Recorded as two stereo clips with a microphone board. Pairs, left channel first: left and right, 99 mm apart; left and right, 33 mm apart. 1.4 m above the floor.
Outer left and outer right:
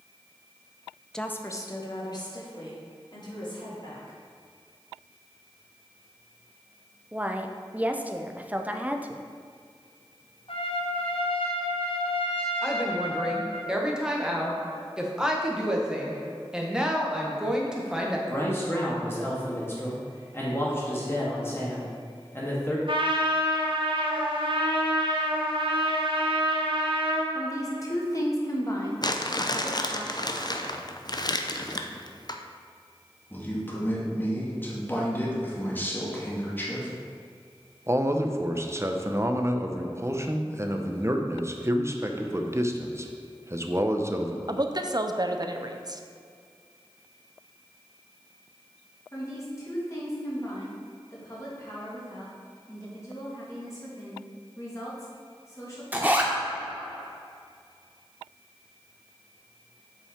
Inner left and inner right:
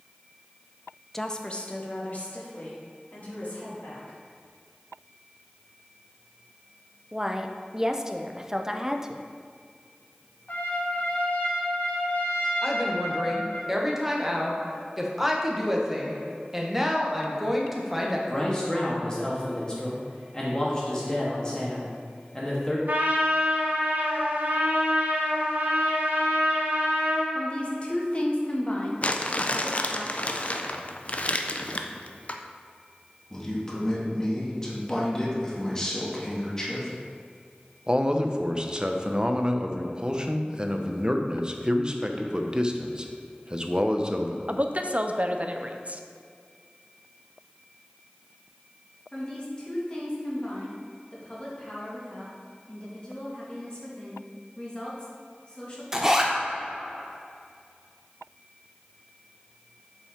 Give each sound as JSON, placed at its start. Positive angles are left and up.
{"t": 1.1, "sound": "a woman speaking", "side_deg": 5, "distance_m": 0.5}
{"t": 7.1, "sound": "a woman speaking", "side_deg": -15, "distance_m": 0.6}
{"t": 10.5, "sound": "a trumpet", "side_deg": 65, "distance_m": 1.0}
{"t": 12.6, "sound": "a woman speaking", "side_deg": -5, "distance_m": 1.2}
{"t": 18.3, "sound": "a man speaking", "side_deg": 25, "distance_m": 2.0}
{"t": 22.9, "sound": "a trumpet", "side_deg": -55, "distance_m": 1.2}
{"t": 27.4, "sound": "a woman speaking", "side_deg": 35, "distance_m": 1.3}
{"t": 29.0, "sound": "crumpling", "side_deg": 45, "distance_m": 0.5}
{"t": 33.3, "sound": "a man speaking", "side_deg": 20, "distance_m": 1.7}
{"t": 37.9, "sound": "a man speaking", "side_deg": -25, "distance_m": 0.7}
{"t": 44.5, "sound": "a woman speaking", "side_deg": -40, "distance_m": 0.5}
{"t": 49.1, "sound": "a woman speaking", "side_deg": 30, "distance_m": 2.5}
{"t": 55.9, "sound": "a zipper", "side_deg": -15, "distance_m": 1.0}